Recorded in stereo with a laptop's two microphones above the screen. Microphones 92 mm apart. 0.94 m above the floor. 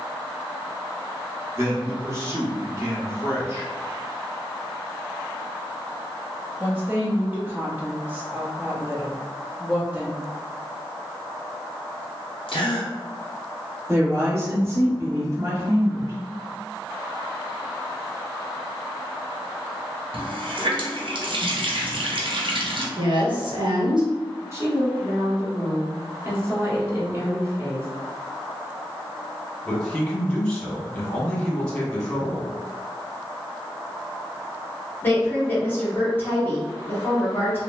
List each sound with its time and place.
1.6 s a man speaking: 30° right (ahead or behind), 1.2 m
6.6 s a woman speaking: 20° right (ahead or behind), 0.9 m
12.5 s a gasp: 60° left (ahead or behind), 0.7 m
13.9 s a woman speaking: 30° right (ahead or behind), 1.5 m
20.1 s a running tap: 65° right (ahead or behind), 0.5 m
23.0 s a woman speaking: 55° right (ahead or behind), 1.1 m
24.5 s a woman speaking: 30° right (ahead or behind), 1.2 m
29.6 s a man speaking: 10° left (ahead or behind), 1.3 m
35.0 s a woman speaking: 25° left (ahead or behind), 1.2 m